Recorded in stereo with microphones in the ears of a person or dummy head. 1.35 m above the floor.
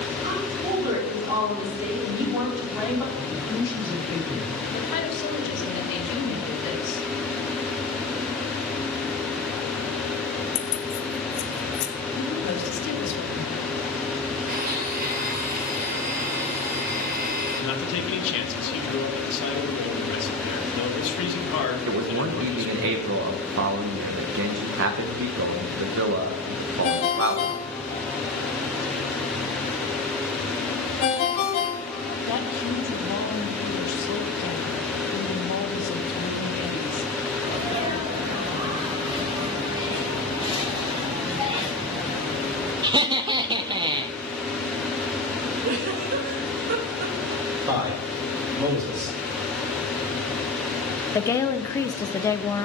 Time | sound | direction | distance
0.2 | a woman speaking | 25° right (ahead or behind) | 4 m
3.1 | a man speaking | 15° left (ahead or behind) | 3 m
4.7 | a woman speaking | 60° left (ahead or behind) | 3.5 m
10.6 | keys jangling | 55° left (ahead or behind) | 1.1 m
12.2 | a woman speaking | 60° left (ahead or behind) | 2.5 m
14.5 | a blender | 40° right (ahead or behind) | 1.3 m
17.6 | a man speaking | 70° left (ahead or behind) | 1.6 m
21.9 | a man speaking | 60° right (ahead or behind) | 1.0 m
26.8 | a ringtone | 25° left (ahead or behind) | 0.7 m
32.3 | a woman speaking | 70° left (ahead or behind) | 1.8 m
37.4 | a sneeze | 20° right (ahead or behind) | 4 m
42.8 | laughter | 20° right (ahead or behind) | 0.6 m
45.6 | a giggle | 35° right (ahead or behind) | 0.8 m
47.7 | a man speaking | 20° right (ahead or behind) | 1.8 m
51.1 | a woman speaking | 15° left (ahead or behind) | 0.5 m